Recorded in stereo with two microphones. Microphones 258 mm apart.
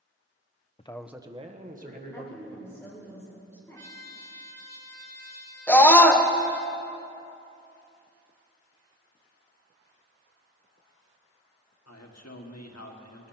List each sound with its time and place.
0.8 s a man speaking: 25° left (ahead or behind), 0.6 m; by 2.8 s 40° right (ahead or behind), 3 m
2.1 s a woman speaking: 10° left (ahead or behind), 4.5 m
3.8 s a trumpet: 55° right (ahead or behind), 2 m
5.7 s a scream: 5° left (ahead or behind), 1.1 m
11.9 s a man speaking: 80° left, 1.6 m